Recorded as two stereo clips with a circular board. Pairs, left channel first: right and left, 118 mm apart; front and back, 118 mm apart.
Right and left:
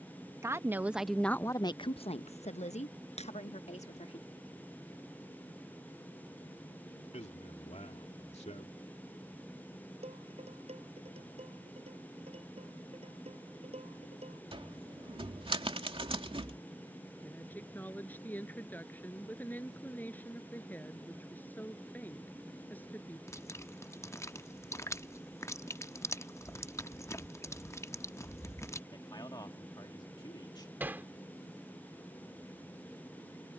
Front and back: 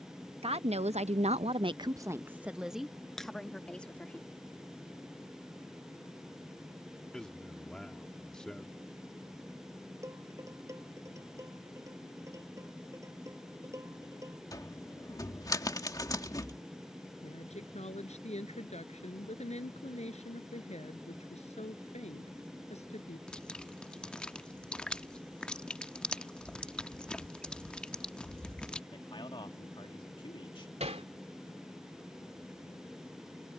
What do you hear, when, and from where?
0.4 s a woman speaking: 155° left; by 4.2 s 80° right
3.2 s breaking glass: 85° right
7.1 s a man speaking: 85° right
10.0 s dishes clattering: 115° left
14.5 s a cupboard door: 55° left
17.2 s a woman speaking: 15° right
23.3 s dripping: 70° right
28.9 s a man speaking: 40° right
30.8 s hammering: 160° left